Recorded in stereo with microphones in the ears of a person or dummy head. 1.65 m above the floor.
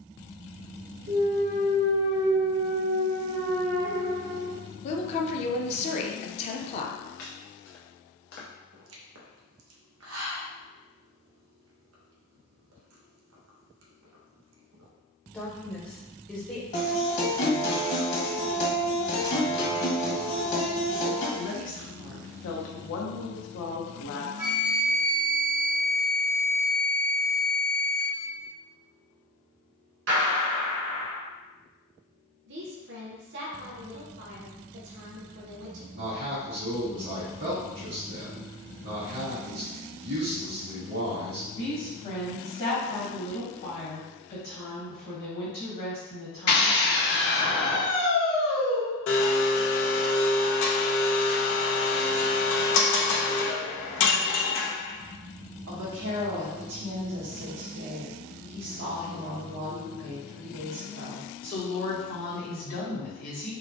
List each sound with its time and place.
1.1 s a clunk: 40° right (ahead or behind), 1.6 m
4.8 s a woman speaking: 35° left (ahead or behind), 0.6 m
7.2 s chopping: 50° left (ahead or behind), 0.8 m
8.7 s a pop: 70° right (ahead or behind), 0.7 m
15.3 s a woman speaking: 5° left (ahead or behind), 0.7 m
16.7 s a guitar: 40° left (ahead or behind), 1.2 m
21.4 s a woman speaking: 65° left (ahead or behind), 0.8 m
24.4 s a flute: 35° right (ahead or behind), 1.7 m
30.1 s a gunshot: 70° right (ahead or behind), 1.3 m
32.5 s a woman speaking: 65° right (ahead or behind), 0.7 m
35.9 s a man speaking: 50° right (ahead or behind), 1.7 m
41.5 s a woman speaking: 40° left (ahead or behind), 1.1 m
46.5 s a scream: 55° left (ahead or behind), 1.5 m
49.1 s a blender: 65° left (ahead or behind), 0.6 m
55.7 s a woman speaking: 85° right, 1.0 m
61.4 s a woman speaking: 45° left (ahead or behind), 0.9 m